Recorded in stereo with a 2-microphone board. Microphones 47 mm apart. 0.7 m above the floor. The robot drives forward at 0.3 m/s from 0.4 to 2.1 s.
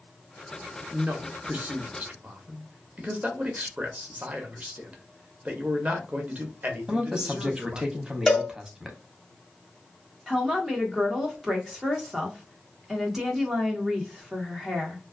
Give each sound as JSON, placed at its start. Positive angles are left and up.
{"t": 0.9, "sound": "a man speaking", "side_deg": -30, "distance_m": 0.8}
{"t": 6.9, "sound": "a man speaking", "side_deg": -15, "distance_m": 0.7}
{"t": 8.3, "sound": "a cowbell", "side_deg": 10, "distance_m": 1.6}
{"t": 10.3, "sound": "a woman speaking", "side_deg": -10, "distance_m": 1.0}